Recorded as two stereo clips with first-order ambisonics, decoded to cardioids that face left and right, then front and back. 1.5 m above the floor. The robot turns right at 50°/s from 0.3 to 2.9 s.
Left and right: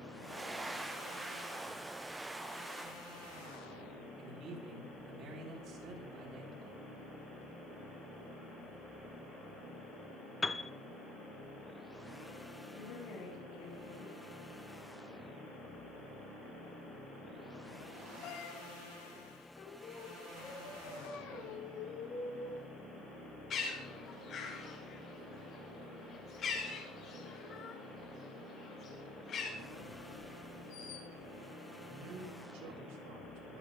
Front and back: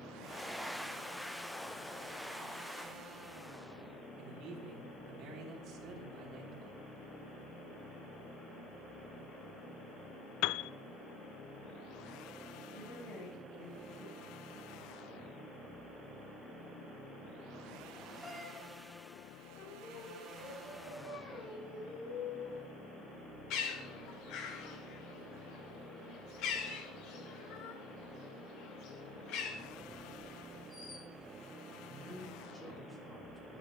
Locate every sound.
4.2 s a man speaking: 130° right, 5 m
10.4 s a piano: 10° left, 0.5 m
12.7 s a woman speaking: 35° left, 8 m
18.2 s a cat meowing: 85° left, 2.5 m
19.5 s singing: 50° left, 9.5 m
23.5 s a bird: 30° left, 4 m
29.6 s a squeak: 70° left, 9 m
31.9 s a man speaking: 100° right, 3.5 m